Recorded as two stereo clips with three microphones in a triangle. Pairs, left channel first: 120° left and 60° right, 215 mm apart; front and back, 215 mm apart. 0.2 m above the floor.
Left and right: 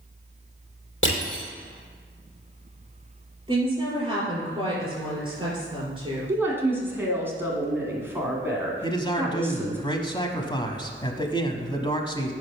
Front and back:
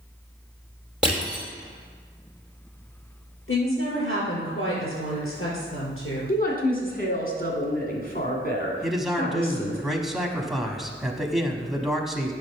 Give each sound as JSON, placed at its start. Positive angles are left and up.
{"t": 1.0, "sound": "crushing", "azimuth_deg": 95, "distance_m": 3.5}
{"t": 3.5, "sound": "a woman speaking", "azimuth_deg": 5, "distance_m": 4.0}
{"t": 6.3, "sound": "a woman speaking", "azimuth_deg": 15, "distance_m": 2.0}
{"t": 8.8, "sound": "a man speaking", "azimuth_deg": 90, "distance_m": 1.0}